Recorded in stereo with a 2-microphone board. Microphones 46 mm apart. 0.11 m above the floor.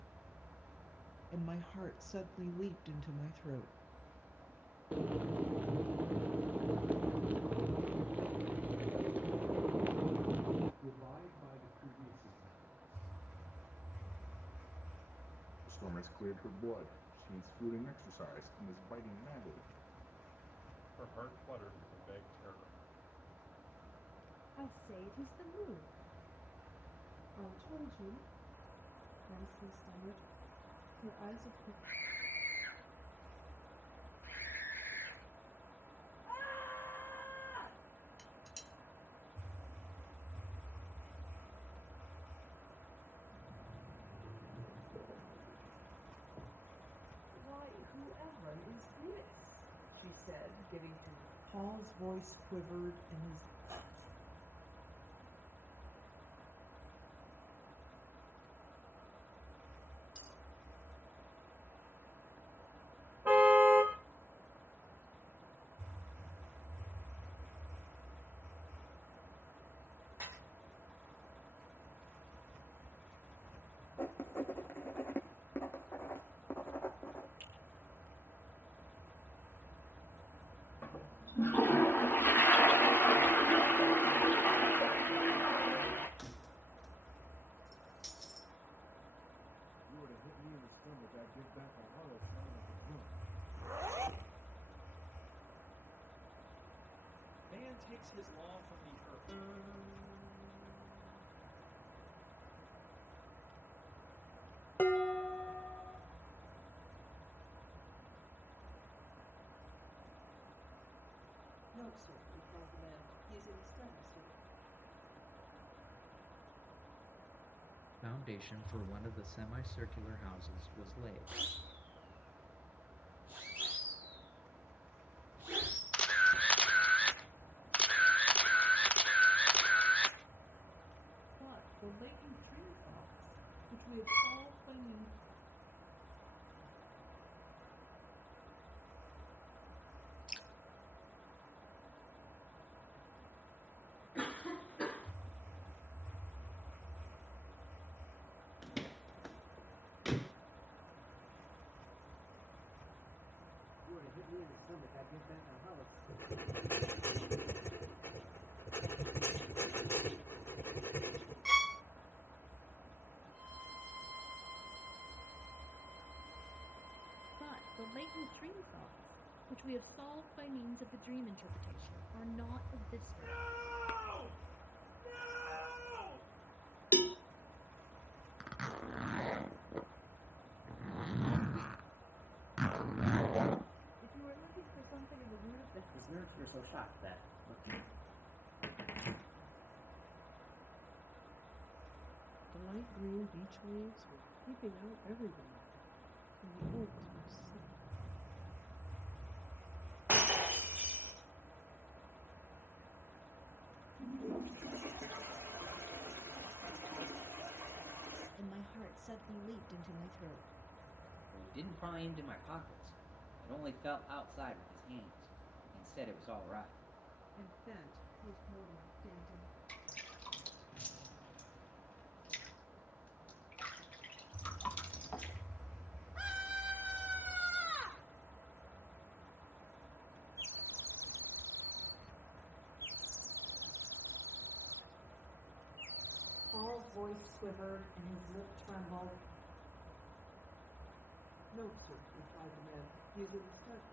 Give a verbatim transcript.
and my heart suddenly leaped into my throat. To abide by the previous examples. The storm has cleared her blood. She needs food and exercise and is biting madly. Her heart fluttered with a vague terror. I say it is the moon. I told you, Constance stammered. Her eyes are quick. Why, whoever is this? She said, getting to Paul's voice quivered and his Man takes his law from the earth. No, sir, replied the man. He is in distress, sir. Foundation for one of the semicircular houses was laid. The latent tree thoughts, which we had all claimed. You would have hit me in the stomach, I'd get back a holler. The latent dream thoughts, which we have solved by means of the dream interpretation, are not of this earth. No! No! If you were looking for something in the root of the... His nerves were so shocked that... The light green beach waves were peeping out everywhere, and the oaks were sleeping. And my heart suddenly leaped into my throat. Well, he didn't find in my pockets. It only fell outside with his hands. Instead, it was all right. And that was mortal, Danton. Paul's voice quivered and his lip trembled. No, sir, replied the man. He is in distress.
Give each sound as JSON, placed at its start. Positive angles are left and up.
{"t": 1.3, "sound": "a woman speaking", "side_deg": 5, "distance_m": 2.0}
{"t": 4.9, "sound": "boiling", "side_deg": -40, "distance_m": 0.7}
{"t": 10.8, "sound": "a man speaking", "side_deg": -60, "distance_m": 6.5}
{"t": 15.7, "sound": "a man speaking", "side_deg": 70, "distance_m": 4.0}
{"t": 21.0, "sound": "a man speaking", "side_deg": 30, "distance_m": 4.0}
{"t": 24.6, "sound": "a woman speaking", "side_deg": 45, "distance_m": 2.0}
{"t": 27.4, "sound": "a woman speaking", "side_deg": -35, "distance_m": 4.0}
{"t": 31.8, "sound": "a scream", "side_deg": 55, "distance_m": 3.0}
{"t": 38.2, "sound": "dishes clattering", "side_deg": 15, "distance_m": 1.2}
{"t": 43.3, "sound": "a splash", "side_deg": -25, "distance_m": 3.0}
{"t": 47.3, "sound": "a woman speaking", "side_deg": -60, "distance_m": 9.5}
{"t": 51.5, "sound": "a woman speaking", "side_deg": -65, "distance_m": 3.0}
{"t": 53.6, "sound": "a squeak", "side_deg": -65, "distance_m": 2.0}
{"t": 60.1, "sound": "cutlery clinking", "side_deg": -25, "distance_m": 7.5}
{"t": 63.2, "sound": "a car horn", "side_deg": -45, "distance_m": 6.0}
{"t": 70.2, "sound": "a snare drum", "side_deg": -80, "distance_m": 6.0}
{"t": 74.0, "sound": "writing", "side_deg": 55, "distance_m": 3.0}
{"t": 77.4, "sound": "a finger snap", "side_deg": -60, "distance_m": 5.5}
{"t": 80.8, "sound": "a toilet flushing", "side_deg": 40, "distance_m": 2.0}
{"t": 86.2, "sound": "keys jangling", "side_deg": -10, "distance_m": 1.3}
{"t": 89.8, "sound": "a man speaking", "side_deg": 65, "distance_m": 3.5}
{"t": 93.5, "sound": "a zipper", "side_deg": -70, "distance_m": 0.8}
{"t": 97.5, "sound": "a man speaking", "side_deg": -10, "distance_m": 6.5}
{"t": 99.3, "sound": "a guitar", "side_deg": -20, "distance_m": 6.0}
{"t": 104.8, "sound": "dishes clattering", "side_deg": 45, "distance_m": 2.0}
{"t": 111.7, "sound": "a woman speaking", "side_deg": 15, "distance_m": 7.0}
{"t": 118.0, "sound": "a man speaking", "side_deg": 20, "distance_m": 1.9}
{"t": 121.3, "sound": "a siren", "side_deg": -35, "distance_m": 6.0}
{"t": 125.9, "sound": "a camera shutter", "side_deg": 25, "distance_m": 0.7}
{"t": 131.4, "sound": "a woman speaking", "side_deg": -60, "distance_m": 3.5}
{"t": 134.1, "sound": "a violin", "side_deg": 40, "distance_m": 0.9}
{"t": 140.3, "sound": "dripping", "side_deg": -20, "distance_m": 1.2}
{"t": 144.2, "sound": "a cough", "side_deg": 30, "distance_m": 1.6}
{"t": 148.6, "sound": "a door slam", "side_deg": 5, "distance_m": 1.0}
{"t": 153.8, "sound": "a man speaking", "side_deg": -50, "distance_m": 7.0}
{"t": 156.1, "sound": "breathing", "side_deg": 70, "distance_m": 6.5}
{"t": 161.4, "sound": "a violin", "side_deg": -10, "distance_m": 0.6}
{"t": 163.3, "sound": "a violin", "side_deg": -30, "distance_m": 4.0}
{"t": 167.4, "sound": "a woman speaking", "side_deg": 30, "distance_m": 1.6}
{"t": 173.2, "sound": "a scream", "side_deg": -70, "distance_m": 4.5}
{"t": 176.9, "sound": "a cowbell", "side_deg": 45, "distance_m": 0.7}
{"t": 178.4, "sound": "a zipper", "side_deg": -20, "distance_m": 1.3}
{"t": 184.0, "sound": "a woman speaking", "side_deg": 60, "distance_m": 4.0}
{"t": 185.9, "sound": "a man speaking", "side_deg": -55, "distance_m": 4.0}
{"t": 187.6, "sound": "a cupboard door", "side_deg": 55, "distance_m": 1.6}
{"t": 192.5, "sound": "a woman speaking", "side_deg": 20, "distance_m": 3.0}
{"t": 196.6, "sound": "an explosion", "side_deg": 0, "distance_m": 7.5}
{"t": 200.1, "sound": "breaking glass", "side_deg": -35, "distance_m": 7.5}
{"t": 204.0, "sound": "a toilet flushing", "side_deg": -75, "distance_m": 7.5}
{"t": 208.4, "sound": "a woman speaking", "side_deg": -15, "distance_m": 2.5}
{"t": 211.3, "sound": "a man speaking", "side_deg": -25, "distance_m": 4.0}
{"t": 217.4, "sound": "a woman speaking", "side_deg": -5, "distance_m": 1.9}
{"t": 219.7, "sound": "dripping", "side_deg": 30, "distance_m": 3.5}
{"t": 226.2, "sound": "a scream", "side_deg": -25, "distance_m": 3.0}
{"t": 230.4, "sound": "a bird", "side_deg": 65, "distance_m": 1.1}
{"t": 236.4, "sound": "a woman speaking", "side_deg": 5, "distance_m": 8.5}
{"t": 241.5, "sound": "a woman speaking", "side_deg": 25, "distance_m": 6.0}